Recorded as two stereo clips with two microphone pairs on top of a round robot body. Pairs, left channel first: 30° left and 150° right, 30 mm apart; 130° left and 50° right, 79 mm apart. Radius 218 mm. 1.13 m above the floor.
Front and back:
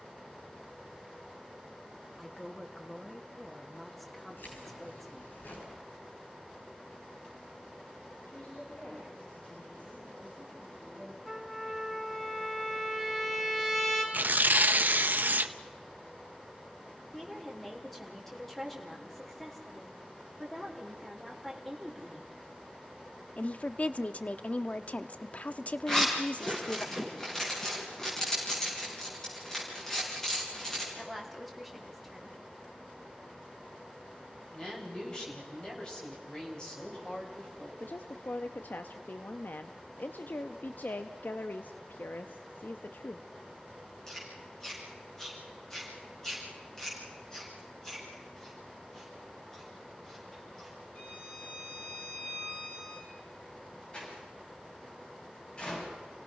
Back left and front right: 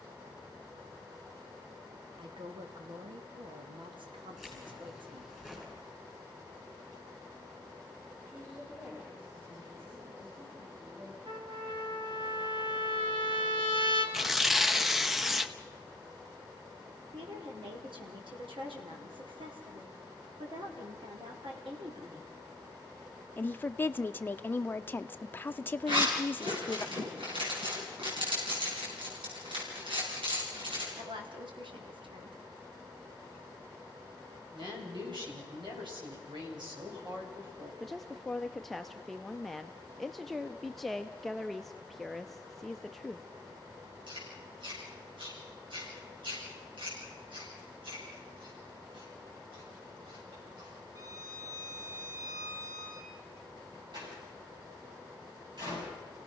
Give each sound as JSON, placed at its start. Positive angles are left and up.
{"t": 2.2, "sound": "a woman speaking", "azimuth_deg": -55, "distance_m": 1.9}
{"t": 4.4, "sound": "keys jangling", "azimuth_deg": 30, "distance_m": 8.0}
{"t": 8.3, "sound": "a woman speaking", "azimuth_deg": 5, "distance_m": 9.5}
{"t": 11.3, "sound": "a trumpet", "azimuth_deg": -55, "distance_m": 3.0}
{"t": 14.1, "sound": "tearing paper", "azimuth_deg": -140, "distance_m": 0.8}
{"t": 17.1, "sound": "a woman speaking", "azimuth_deg": -55, "distance_m": 4.0}
{"t": 23.4, "sound": "a woman speaking", "azimuth_deg": 70, "distance_m": 0.8}
{"t": 25.9, "sound": "a zipper", "azimuth_deg": -45, "distance_m": 5.5}
{"t": 31.0, "sound": "a woman speaking", "azimuth_deg": -60, "distance_m": 3.0}
{"t": 34.5, "sound": "a woman speaking", "azimuth_deg": -35, "distance_m": 7.0}
{"t": 37.8, "sound": "a woman speaking", "azimuth_deg": 40, "distance_m": 0.6}
{"t": 44.1, "sound": "chewing", "azimuth_deg": -50, "distance_m": 8.0}
{"t": 51.0, "sound": "a violin", "azimuth_deg": -10, "distance_m": 3.5}
{"t": 53.9, "sound": "a door slam", "azimuth_deg": -25, "distance_m": 8.5}